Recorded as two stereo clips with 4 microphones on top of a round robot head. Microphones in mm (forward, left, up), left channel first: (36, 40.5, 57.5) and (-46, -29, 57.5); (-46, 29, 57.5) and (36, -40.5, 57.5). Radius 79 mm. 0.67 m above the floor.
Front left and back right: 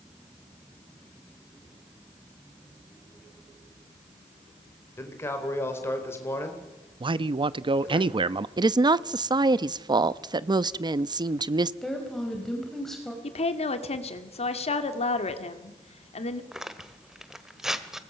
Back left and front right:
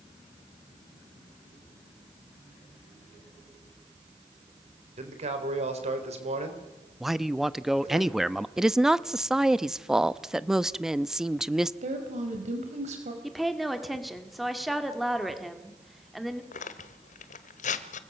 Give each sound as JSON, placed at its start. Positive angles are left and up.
{"t": 5.0, "sound": "a man speaking", "azimuth_deg": -25, "distance_m": 3.5}
{"t": 7.0, "sound": "a man speaking", "azimuth_deg": -125, "distance_m": 0.7}
{"t": 8.6, "sound": "a woman speaking", "azimuth_deg": -125, "distance_m": 0.7}
{"t": 11.8, "sound": "a woman speaking", "azimuth_deg": -45, "distance_m": 4.5}
{"t": 13.2, "sound": "a woman speaking", "azimuth_deg": 50, "distance_m": 2.0}
{"t": 16.5, "sound": "tearing paper", "azimuth_deg": 135, "distance_m": 1.2}